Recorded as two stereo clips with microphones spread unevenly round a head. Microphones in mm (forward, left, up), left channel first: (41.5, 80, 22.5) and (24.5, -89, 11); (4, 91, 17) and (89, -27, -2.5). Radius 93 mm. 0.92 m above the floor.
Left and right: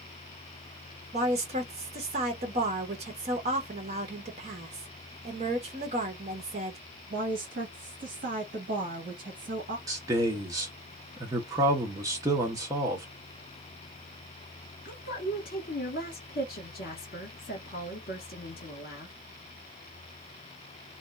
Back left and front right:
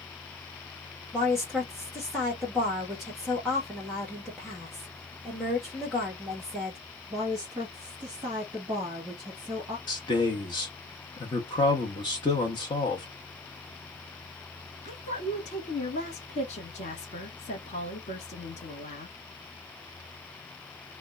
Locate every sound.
1.1 s a woman speaking: 140° right, 1.0 m
7.1 s a woman speaking: 115° right, 1.1 m
9.9 s a man speaking: 165° right, 0.7 m
14.8 s a woman speaking: 95° left, 1.2 m